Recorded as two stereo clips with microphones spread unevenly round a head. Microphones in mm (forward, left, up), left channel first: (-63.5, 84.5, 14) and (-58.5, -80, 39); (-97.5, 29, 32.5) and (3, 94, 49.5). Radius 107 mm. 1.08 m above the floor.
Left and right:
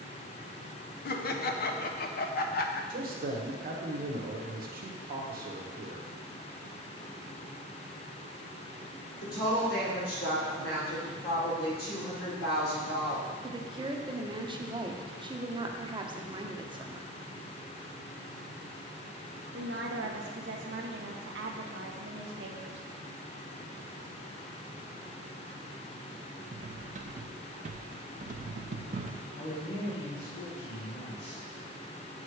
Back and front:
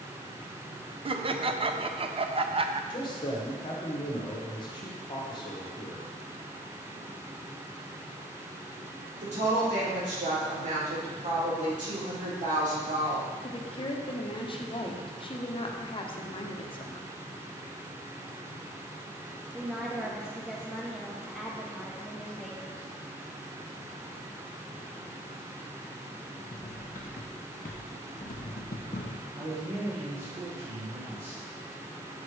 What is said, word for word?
Just then, Captain Nemo and his chief officer appeared. The total damage done amounted to probably two hundred thousand dollars. If it cured the man she liked, she would not perhaps have minded it so. We neither of us possess money enough to advertise in the newspapers. I was managing school team once.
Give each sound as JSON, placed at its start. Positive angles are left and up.
{"t": 1.1, "sound": "laughter", "azimuth_deg": 80, "distance_m": 0.8}
{"t": 2.9, "sound": "a man speaking", "azimuth_deg": -110, "distance_m": 1.2}
{"t": 9.2, "sound": "a woman speaking", "azimuth_deg": 50, "distance_m": 3.0}
{"t": 13.4, "sound": "a woman speaking", "azimuth_deg": -150, "distance_m": 0.9}
{"t": 19.5, "sound": "a woman speaking", "azimuth_deg": -55, "distance_m": 0.9}
{"t": 26.5, "sound": "cutlery clinking", "azimuth_deg": -115, "distance_m": 0.5}
{"t": 29.3, "sound": "a man speaking", "azimuth_deg": 85, "distance_m": 2.5}